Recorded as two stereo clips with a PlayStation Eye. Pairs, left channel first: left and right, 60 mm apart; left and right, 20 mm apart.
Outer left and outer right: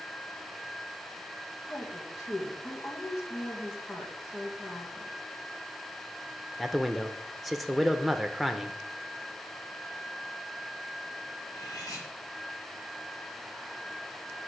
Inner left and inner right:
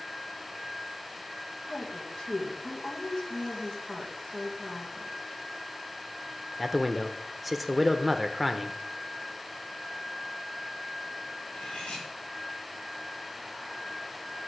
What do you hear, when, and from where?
1.7 s a woman speaking: 50° left (ahead or behind), 1.7 m
6.6 s a man speaking: centre (ahead or behind), 0.5 m
11.5 s cutlery clinking: 80° left, 2.5 m